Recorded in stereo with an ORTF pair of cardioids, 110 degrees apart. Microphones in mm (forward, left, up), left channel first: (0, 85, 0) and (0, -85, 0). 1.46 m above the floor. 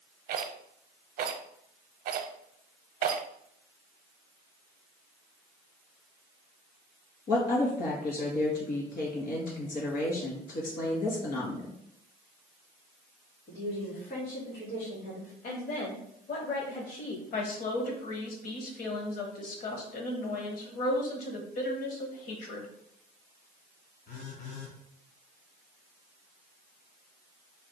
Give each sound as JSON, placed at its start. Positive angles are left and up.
{"t": 0.3, "sound": "a rattle", "azimuth_deg": -60, "distance_m": 0.6}
{"t": 7.3, "sound": "a woman speaking", "azimuth_deg": 60, "distance_m": 1.9}
{"t": 13.5, "sound": "a woman speaking", "azimuth_deg": 70, "distance_m": 2.0}
{"t": 15.4, "sound": "a woman speaking", "azimuth_deg": 55, "distance_m": 0.9}
{"t": 17.3, "sound": "a woman speaking", "azimuth_deg": 55, "distance_m": 1.1}
{"t": 24.1, "sound": "a phone buzzing", "azimuth_deg": 55, "distance_m": 1.4}